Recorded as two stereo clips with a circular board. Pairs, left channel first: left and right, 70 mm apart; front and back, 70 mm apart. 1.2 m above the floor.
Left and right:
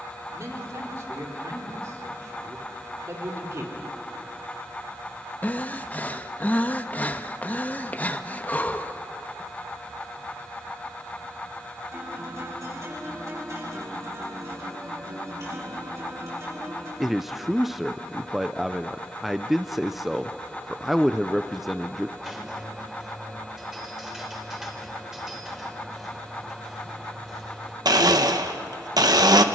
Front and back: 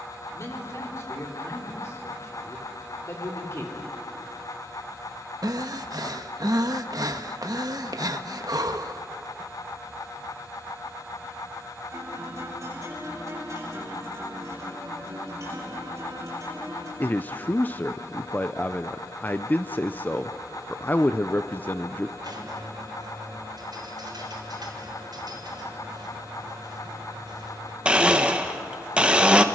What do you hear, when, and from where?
0.3 s a man speaking: 45° right, 3.5 m
5.4 s breathing: 155° left, 0.9 m
11.9 s a guitar: 135° right, 8.5 m
17.0 s a man speaking: 5° right, 0.6 m
22.2 s a squeak: 175° right, 3.5 m
27.9 s a blender: 105° right, 1.1 m